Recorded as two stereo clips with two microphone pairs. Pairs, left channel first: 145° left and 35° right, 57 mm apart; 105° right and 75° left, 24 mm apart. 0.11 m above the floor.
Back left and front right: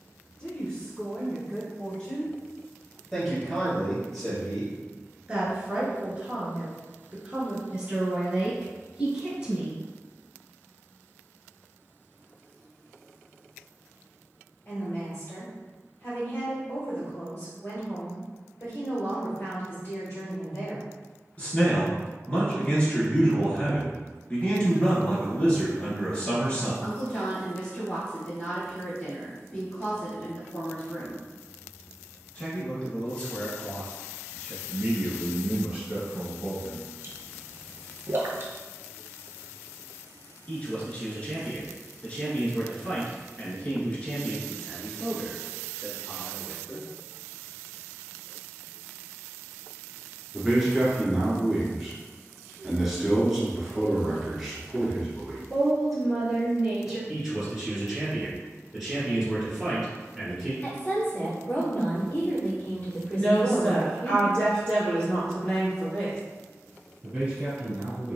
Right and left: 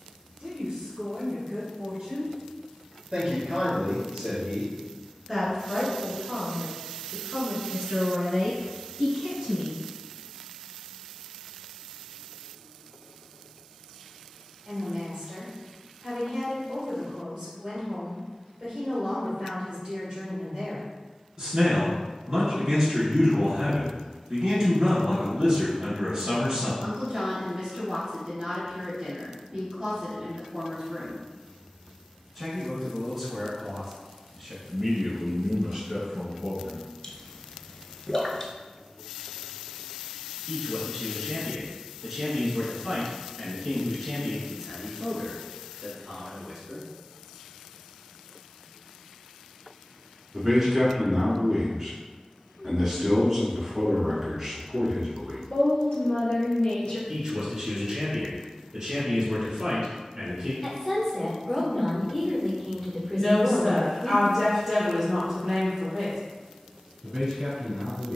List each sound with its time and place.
0.4 s a woman speaking: 90° left, 1.3 m
3.1 s a man speaking: 70° left, 1.3 m
5.3 s a woman speaking: 10° right, 1.1 m
7.7 s a woman speaking: 35° left, 1.6 m
14.7 s a woman speaking: 120° left, 2.0 m
21.4 s a man speaking: 115° left, 1.2 m
26.8 s a woman speaking: 115° left, 1.2 m
32.4 s a man speaking: 145° left, 1.2 m
34.7 s a man speaking: 25° left, 1.7 m
37.0 s a pop: 50° right, 0.5 m
40.5 s a man speaking: 145° left, 1.1 m
44.5 s a man speaking: 75° left, 1.1 m
50.3 s a man speaking: 55° left, 1.2 m
55.5 s a woman speaking: 120° right, 1.3 m
57.1 s a man speaking: 55° left, 1.4 m
60.6 s a woman speaking: 175° left, 1.8 m
63.1 s a woman speaking: 150° left, 1.5 m
67.0 s a man speaking: 20° left, 1.8 m